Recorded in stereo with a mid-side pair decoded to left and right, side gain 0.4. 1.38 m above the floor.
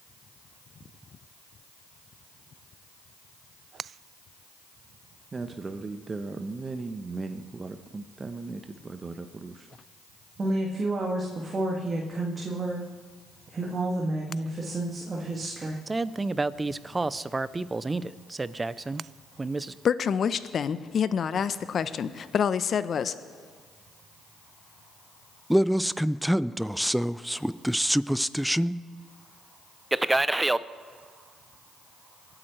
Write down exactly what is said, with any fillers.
Naturally, there are many, many who are contaminated by the revolution. Only a few hours before, he had come to her in all the magnificence of his strength. Sad thing about these costs of our peoples, ain't it? Said Jackson, when Missus Bertram wished then he had not asked the question, but all he said was, "Let us content ourselves with this superstition." Get the guy in the field.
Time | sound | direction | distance
5.3 | a man speaking | 35° right | 0.9 m
10.4 | a woman speaking | 40° right | 2 m
15.9 | a man speaking | 25° right | 0.6 m
19.9 | a woman speaking | 55° left | 0.7 m
25.5 | a man speaking | 5° right | 0.5 m
29.9 | a man speaking | 15° right | 0.6 m